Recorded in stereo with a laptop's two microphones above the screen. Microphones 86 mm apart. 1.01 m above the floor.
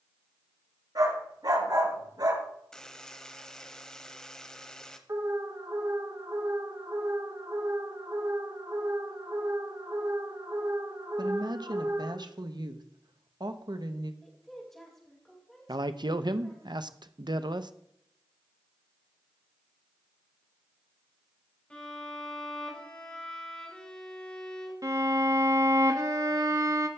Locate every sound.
0.9 s a dog barking: 55° right (ahead or behind), 7.5 m
2.7 s a buzzer: 10° left (ahead or behind), 0.9 m
5.1 s an alarm: 40° right (ahead or behind), 1.9 m
11.2 s a woman speaking: 55° right (ahead or behind), 0.9 m
14.2 s a woman speaking: 5° left (ahead or behind), 5 m
15.7 s a man speaking: 60° right (ahead or behind), 0.6 m
21.7 s a violin: 10° left (ahead or behind), 3 m
24.8 s a violin: 45° right (ahead or behind), 0.8 m